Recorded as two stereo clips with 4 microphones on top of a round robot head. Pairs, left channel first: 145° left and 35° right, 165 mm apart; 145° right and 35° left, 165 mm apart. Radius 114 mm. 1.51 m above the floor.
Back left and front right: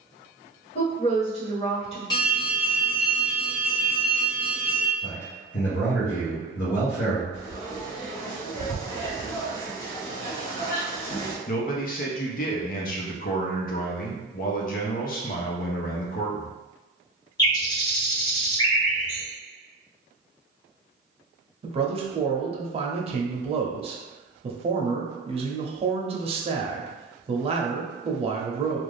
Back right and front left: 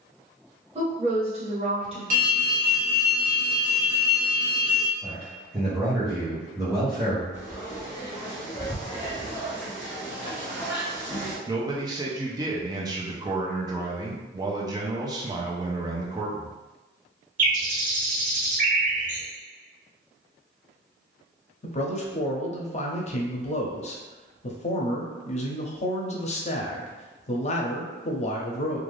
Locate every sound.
0.8 s a woman speaking: 95° left, 1.5 m
2.1 s an alarm: 80° left, 0.8 m
5.0 s a man speaking: 120° left, 0.8 m
7.3 s frying: 110° left, 1.7 m
11.5 s a man speaking: 105° left, 0.5 m
17.4 s a bird: 80° left, 1.3 m
21.6 s a man speaking: 90° right, 0.5 m